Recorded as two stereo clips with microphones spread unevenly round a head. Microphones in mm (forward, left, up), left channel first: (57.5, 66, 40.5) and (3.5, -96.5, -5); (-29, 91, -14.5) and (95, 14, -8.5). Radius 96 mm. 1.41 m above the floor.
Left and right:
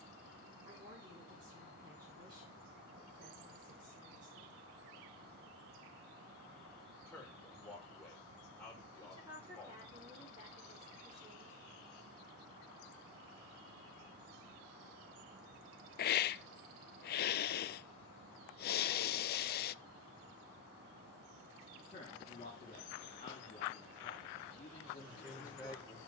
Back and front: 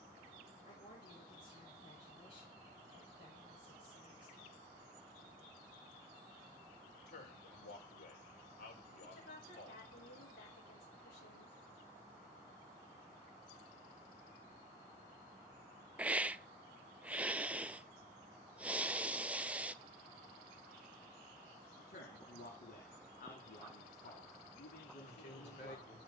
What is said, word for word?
I warned you it's not graduation, because it's next week. He turned and walked away, out of the He took office off her hall. hat and leaned back against the cushiony chair. He turned and walked away, out of the office hall, leaving Let me change the page.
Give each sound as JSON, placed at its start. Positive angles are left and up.
{"t": 0.7, "sound": "a woman speaking", "azimuth_deg": -175, "distance_m": 5.5}
{"t": 7.0, "sound": "a man speaking", "azimuth_deg": 150, "distance_m": 4.0}
{"t": 9.0, "sound": "a woman speaking", "azimuth_deg": 180, "distance_m": 6.5}
{"t": 16.0, "sound": "a hiss", "azimuth_deg": 50, "distance_m": 0.5}
{"t": 21.8, "sound": "a man speaking", "azimuth_deg": 135, "distance_m": 4.0}
{"t": 25.0, "sound": "a man speaking", "azimuth_deg": 170, "distance_m": 5.0}